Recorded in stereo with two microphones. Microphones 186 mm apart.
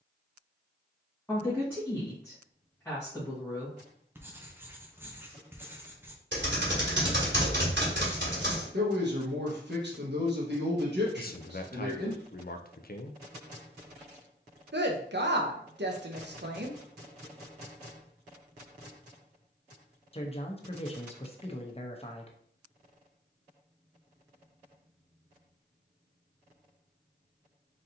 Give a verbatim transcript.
Doorways are more fixed than those of the old Egyptians. That type, remarked the king. Sir John's provisions were speedily verified.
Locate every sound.
1.3 s a woman speaking: 10° left (ahead or behind), 1.7 m
4.2 s writing: 10° right (ahead or behind), 0.8 m
6.3 s typing on a keyboard: 70° right (ahead or behind), 2.5 m
8.7 s a man speaking: 65° right (ahead or behind), 1.4 m
11.2 s a man speaking: 55° left (ahead or behind), 0.5 m
14.7 s a woman speaking: 70° right (ahead or behind), 0.8 m
20.1 s a man speaking: 35° left (ahead or behind), 0.8 m